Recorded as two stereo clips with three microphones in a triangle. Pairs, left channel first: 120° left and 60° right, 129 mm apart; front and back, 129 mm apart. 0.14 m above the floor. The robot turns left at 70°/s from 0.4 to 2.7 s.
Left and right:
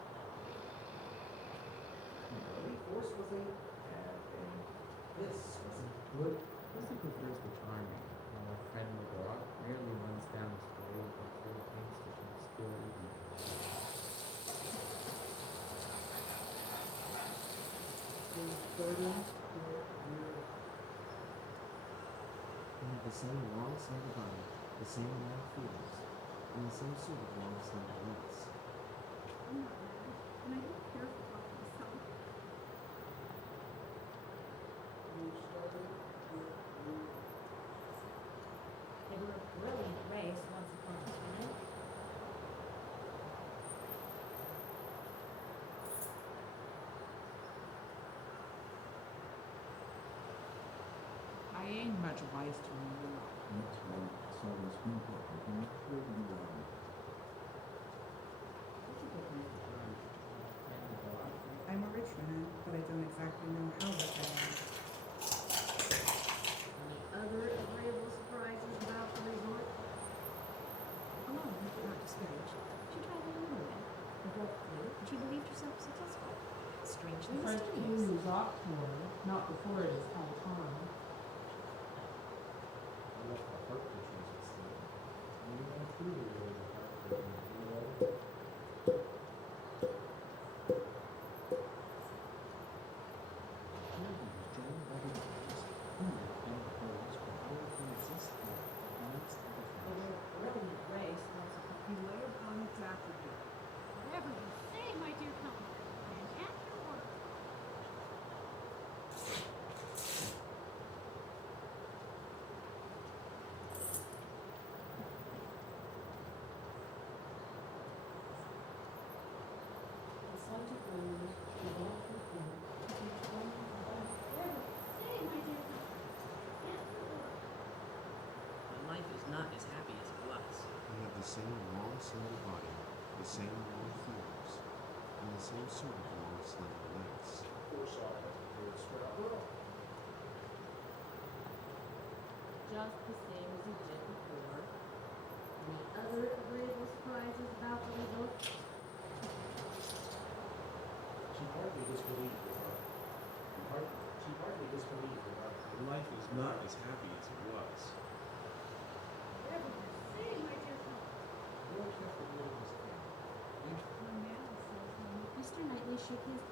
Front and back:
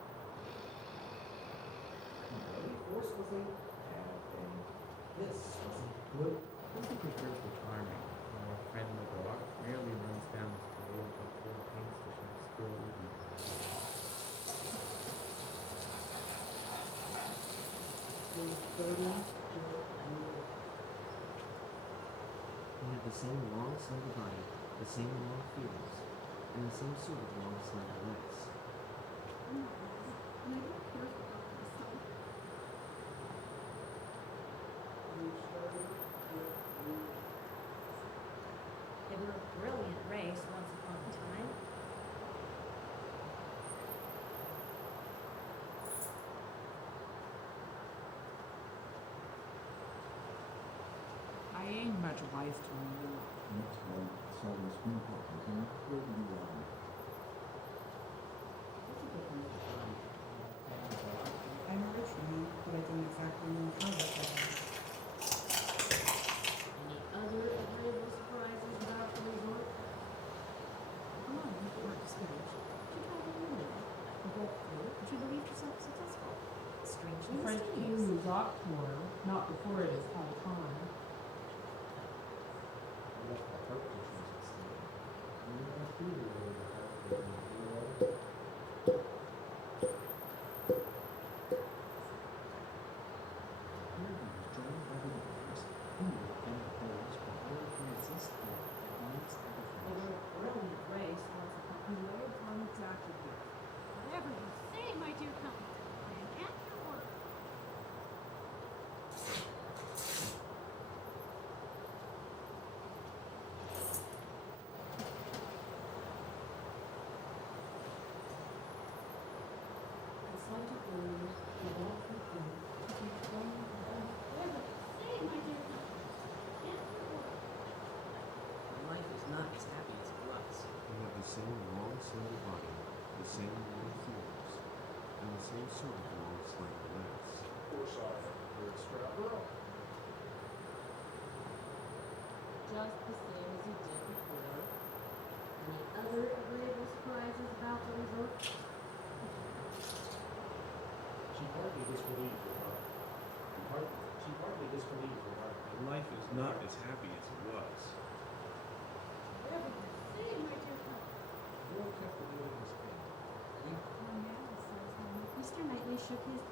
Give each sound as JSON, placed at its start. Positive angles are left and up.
{"t": 2.2, "sound": "a man speaking", "azimuth_deg": -170, "distance_m": 4.5}
{"t": 6.7, "sound": "a man speaking", "azimuth_deg": 70, "distance_m": 2.0}
{"t": 13.4, "sound": "frying", "azimuth_deg": 155, "distance_m": 3.0}
{"t": 18.3, "sound": "a woman speaking", "azimuth_deg": 35, "distance_m": 3.0}
{"t": 22.8, "sound": "a man speaking", "azimuth_deg": -70, "distance_m": 1.3}
{"t": 29.5, "sound": "a woman speaking", "azimuth_deg": 15, "distance_m": 2.0}
{"t": 35.1, "sound": "a woman speaking", "azimuth_deg": 105, "distance_m": 4.0}
{"t": 39.1, "sound": "a woman speaking", "azimuth_deg": 90, "distance_m": 3.0}
{"t": 45.8, "sound": "keys jangling", "azimuth_deg": 110, "distance_m": 3.0}
{"t": 51.5, "sound": "a woman speaking", "azimuth_deg": 55, "distance_m": 1.1}
{"t": 53.5, "sound": "a man speaking", "azimuth_deg": 175, "distance_m": 5.0}
{"t": 58.9, "sound": "a man speaking", "azimuth_deg": 160, "distance_m": 2.5}
{"t": 61.7, "sound": "a woman speaking", "azimuth_deg": -175, "distance_m": 2.5}
{"t": 63.8, "sound": "crushing", "azimuth_deg": 85, "distance_m": 4.0}
{"t": 66.8, "sound": "a woman speaking", "azimuth_deg": -5, "distance_m": 2.0}
{"t": 71.3, "sound": "a woman speaking", "azimuth_deg": -140, "distance_m": 1.2}
{"t": 77.3, "sound": "a woman speaking", "azimuth_deg": 75, "distance_m": 4.0}
{"t": 83.2, "sound": "a man speaking", "azimuth_deg": -125, "distance_m": 4.0}
{"t": 87.1, "sound": "a pop", "azimuth_deg": 55, "distance_m": 2.0}
{"t": 94.0, "sound": "a man speaking", "azimuth_deg": -35, "distance_m": 2.0}
{"t": 99.8, "sound": "a woman speaking", "azimuth_deg": 150, "distance_m": 6.0}
{"t": 101.9, "sound": "a woman speaking", "azimuth_deg": 15, "distance_m": 1.3}
{"t": 103.9, "sound": "a woman speaking", "azimuth_deg": -115, "distance_m": 1.0}
{"t": 109.1, "sound": "tearing paper", "azimuth_deg": 135, "distance_m": 3.0}
{"t": 113.7, "sound": "keys jangling", "azimuth_deg": 125, "distance_m": 1.4}
{"t": 120.3, "sound": "a woman speaking", "azimuth_deg": 155, "distance_m": 5.0}
{"t": 124.2, "sound": "a woman speaking", "azimuth_deg": -170, "distance_m": 5.5}
{"t": 128.7, "sound": "a man speaking", "azimuth_deg": -140, "distance_m": 1.6}
{"t": 130.9, "sound": "a man speaking", "azimuth_deg": -140, "distance_m": 1.1}
{"t": 137.5, "sound": "a man speaking", "azimuth_deg": 125, "distance_m": 4.0}
{"t": 142.7, "sound": "a woman speaking", "azimuth_deg": 10, "distance_m": 1.4}
{"t": 145.6, "sound": "a woman speaking", "azimuth_deg": 155, "distance_m": 1.9}
{"t": 148.4, "sound": "a zipper", "azimuth_deg": -110, "distance_m": 3.5}
{"t": 151.3, "sound": "a man speaking", "azimuth_deg": 160, "distance_m": 5.0}
{"t": 154.2, "sound": "a man speaking", "azimuth_deg": -175, "distance_m": 6.0}
{"t": 155.7, "sound": "a man speaking", "azimuth_deg": -110, "distance_m": 2.0}
{"t": 159.3, "sound": "a woman speaking", "azimuth_deg": 55, "distance_m": 2.5}
{"t": 161.6, "sound": "a man speaking", "azimuth_deg": 155, "distance_m": 2.5}
{"t": 164.0, "sound": "a woman speaking", "azimuth_deg": 0, "distance_m": 1.1}
{"t": 165.4, "sound": "a woman speaking", "azimuth_deg": 135, "distance_m": 1.4}